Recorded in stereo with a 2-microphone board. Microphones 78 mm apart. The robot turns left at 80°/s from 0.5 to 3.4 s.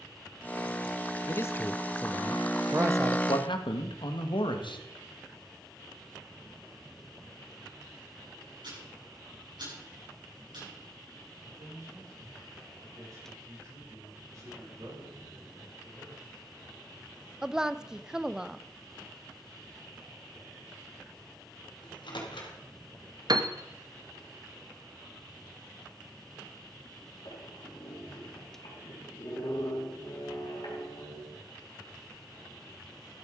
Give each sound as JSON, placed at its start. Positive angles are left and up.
{"t": 1.3, "sound": "a man speaking", "azimuth_deg": 70, "distance_m": 0.5}
{"t": 3.3, "sound": "a man speaking", "side_deg": 85, "distance_m": 1.5}
{"t": 8.6, "sound": "ticking", "side_deg": -65, "distance_m": 7.5}
{"t": 11.4, "sound": "a man speaking", "side_deg": -50, "distance_m": 7.0}
{"t": 17.4, "sound": "a woman speaking", "side_deg": -5, "distance_m": 0.5}
{"t": 21.8, "sound": "a microwave", "side_deg": 75, "distance_m": 2.0}
{"t": 23.3, "sound": "a piano", "side_deg": -55, "distance_m": 0.8}
{"t": 27.2, "sound": "a squeak", "side_deg": 60, "distance_m": 3.5}